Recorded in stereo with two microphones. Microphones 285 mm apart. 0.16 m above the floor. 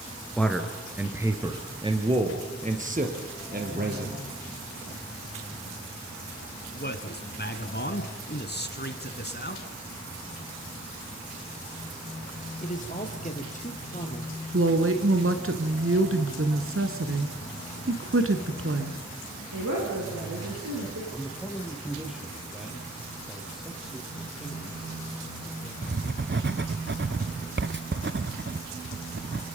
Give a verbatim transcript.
butter and paper and wool and silk and resin. What is this, a vagabond? In the streets of the South? It is altogether too common. While Leighton reluctantly yielding to the necessity, he quitted the place. He wrote those letters as soon as on the following condition that, by such circumstances,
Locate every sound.
0.4 s a man speaking: 5° left (ahead or behind), 2.5 m; by 4.2 s 35° right (ahead or behind), 4 m
6.7 s a man speaking: 35° left (ahead or behind), 1.7 m
12.6 s a man speaking: 25° left (ahead or behind), 2.5 m
14.5 s a woman speaking: 50° right (ahead or behind), 1.7 m
19.5 s a woman speaking: 80° right, 7 m
21.1 s a man speaking: centre (ahead or behind), 4 m
25.8 s writing: 40° right (ahead or behind), 0.6 m